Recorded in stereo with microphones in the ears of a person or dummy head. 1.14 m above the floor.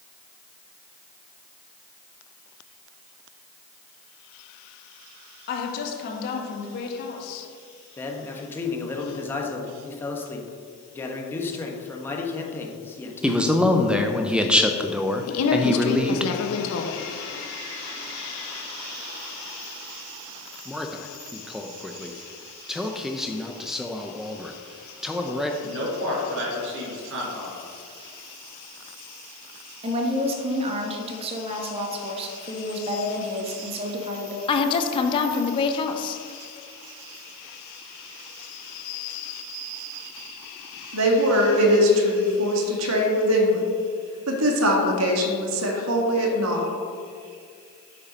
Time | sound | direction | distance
5.5 | a woman speaking | 60° left (ahead or behind) | 1.8 m
8.0 | a man speaking | 20° left (ahead or behind) | 1.1 m
13.2 | a man speaking | 15° right (ahead or behind) | 0.6 m
15.3 | a woman speaking | 80° left | 1.1 m
20.6 | a man speaking | 10° left (ahead or behind) | 0.6 m
25.6 | a man speaking | 60° right (ahead or behind) | 1.2 m
29.8 | a woman speaking | 25° right (ahead or behind) | 1.2 m
34.5 | a woman speaking | 35° left (ahead or behind) | 0.8 m
40.9 | a woman speaking | 85° right | 1.7 m